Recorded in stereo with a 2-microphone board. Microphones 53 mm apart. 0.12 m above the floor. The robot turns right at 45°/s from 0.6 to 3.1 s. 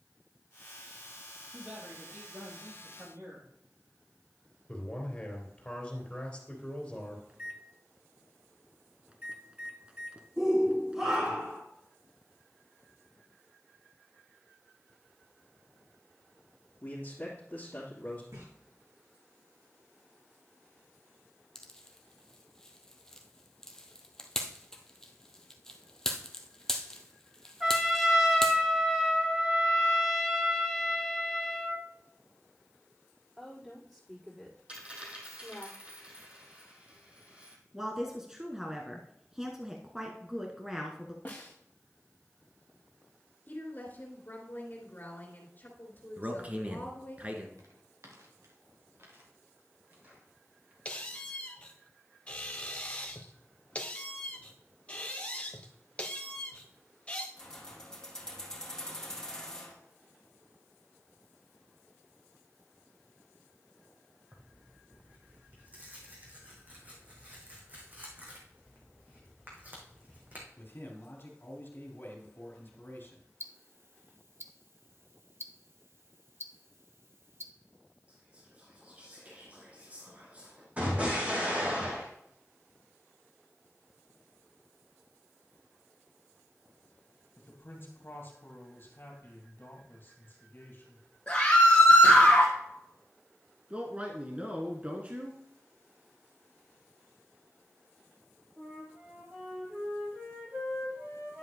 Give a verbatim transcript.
Too bad her to keep running to come nearer. With one hand, Tarzan grasped the girl's arm. Ooh, ha! We inspect the stunted roses. Oh, don't speak of it. Yeah. While this was true, however, Hansel had quite good ground for the... Peter left him grumbling and growling and chuckled to himself. The rope came in, tightened. With him, logic always gave way before inspiration. Prince Prospero was happy in dauntless instigation. Don't rightly know, don't you?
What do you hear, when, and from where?
1.5 s a man speaking: 160° right, 3 m; by 3.5 s 90° right, 3 m
4.7 s a man speaking: 20° left (ahead or behind), 3 m
7.3 s a microwave: 20° right (ahead or behind), 0.9 m
10.4 s a shout: 10° right (ahead or behind), 3 m
16.8 s a man speaking: 35° left (ahead or behind), 2.5 m
18.3 s a splash: 80° right, 4.5 m
21.6 s a pop: 10° left (ahead or behind), 1.2 m
27.6 s a trumpet: 10° right (ahead or behind), 1.6 m
33.4 s a woman speaking: 5° right (ahead or behind), 4.5 m
34.7 s a dropped coin: 25° right (ahead or behind), 2.0 m
37.7 s a woman speaking: 10° right (ahead or behind), 1.1 m
41.2 s a snare drum: 30° left (ahead or behind), 1.6 m
43.5 s a woman speaking: 40° left (ahead or behind), 2 m
46.2 s a man speaking: 25° right (ahead or behind), 1.5 m
47.6 s footsteps: 90° right, 3 m; by 50.8 s 30° right (ahead or behind), 4.5 m
50.9 s a squeak: 25° left (ahead or behind), 1.3 m
57.4 s keys jangling: 15° left (ahead or behind), 2.5 m
64.3 s tearing paper: 30° right (ahead or behind), 2.5 m
70.6 s a man speaking: 45° left (ahead or behind), 3 m
73.4 s ticking: 55° right (ahead or behind), 0.6 m
78.1 s whispering: 30° right (ahead or behind), 1.9 m
80.8 s an explosion: 25° right (ahead or behind), 3 m
87.4 s a man speaking: 45° left (ahead or behind), 3 m
91.3 s a scream: 25° left (ahead or behind), 2.0 m
93.7 s a man speaking: 25° right (ahead or behind), 1.1 m
98.6 s a flute: 35° right (ahead or behind), 3 m